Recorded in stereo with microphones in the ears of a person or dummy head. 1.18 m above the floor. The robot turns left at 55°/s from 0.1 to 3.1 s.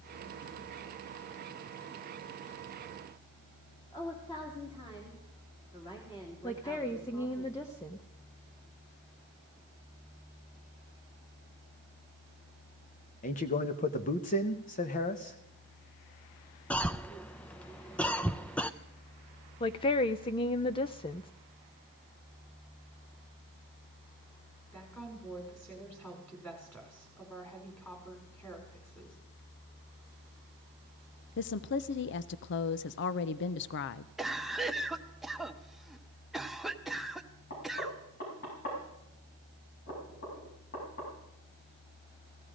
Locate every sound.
3.9 s a woman speaking: 20° left (ahead or behind), 3 m
6.4 s a woman speaking: 15° left (ahead or behind), 0.8 m
13.2 s a man speaking: 40° left (ahead or behind), 1.0 m
16.7 s a cough: 5° left (ahead or behind), 0.5 m
19.6 s a woman speaking: 25° left (ahead or behind), 0.6 m
24.7 s a woman speaking: 10° left (ahead or behind), 4.5 m
31.4 s a woman speaking: 55° left (ahead or behind), 0.5 m
34.2 s a cough: centre (ahead or behind), 0.9 m
37.5 s knocking: 50° left (ahead or behind), 8.5 m